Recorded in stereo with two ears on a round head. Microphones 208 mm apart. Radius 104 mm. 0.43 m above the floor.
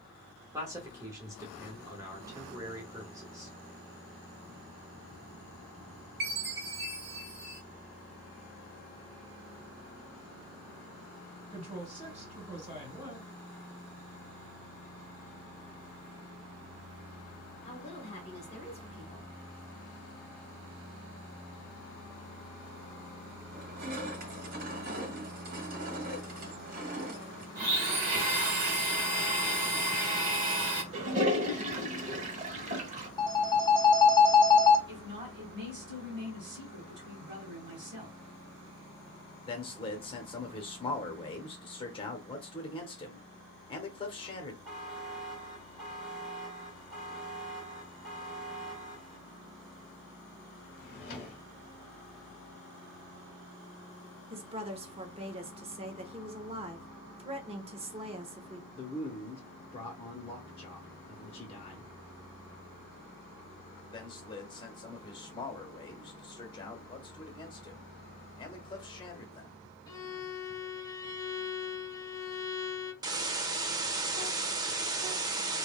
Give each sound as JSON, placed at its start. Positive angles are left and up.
{"t": 0.5, "sound": "a man speaking", "side_deg": -15, "distance_m": 0.9}
{"t": 6.2, "sound": "a chime", "side_deg": -40, "distance_m": 1.1}
{"t": 11.5, "sound": "a woman speaking", "side_deg": -35, "distance_m": 2.0}
{"t": 17.6, "sound": "a woman speaking", "side_deg": 30, "distance_m": 1.2}
{"t": 23.5, "sound": "crushing", "side_deg": -40, "distance_m": 1.5}
{"t": 27.6, "sound": "a blender", "side_deg": -40, "distance_m": 1.5}
{"t": 30.9, "sound": "a toilet flushing", "side_deg": -35, "distance_m": 0.9}
{"t": 33.2, "sound": "a phone ringing", "side_deg": 20, "distance_m": 0.6}
{"t": 34.9, "sound": "a woman speaking", "side_deg": -25, "distance_m": 2.0}
{"t": 39.5, "sound": "a man speaking", "side_deg": 25, "distance_m": 1.0}
{"t": 44.6, "sound": "a buzzer", "side_deg": 0, "distance_m": 1.8}
{"t": 50.8, "sound": "a drawer", "side_deg": 45, "distance_m": 1.2}
{"t": 54.3, "sound": "a woman speaking", "side_deg": -25, "distance_m": 0.8}
{"t": 58.8, "sound": "a man speaking", "side_deg": 25, "distance_m": 0.8}
{"t": 63.9, "sound": "a man speaking", "side_deg": 20, "distance_m": 1.3}
{"t": 69.9, "sound": "a violin", "side_deg": 15, "distance_m": 0.8}
{"t": 73.0, "sound": "a hiss", "side_deg": -15, "distance_m": 0.6}